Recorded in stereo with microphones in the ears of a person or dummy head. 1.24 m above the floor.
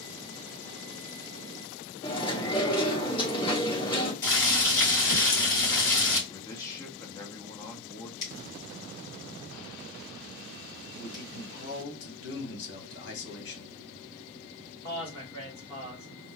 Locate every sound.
2.0 s chewing: 25° left (ahead or behind), 1.5 m
4.2 s boiling: 15° left (ahead or behind), 2 m
6.3 s a man speaking: 20° left (ahead or behind), 1.0 m
8.2 s a finger snap: 35° left (ahead or behind), 2.5 m
10.9 s a man speaking: 55° left (ahead or behind), 1.3 m
14.8 s a man speaking: 30° left (ahead or behind), 2 m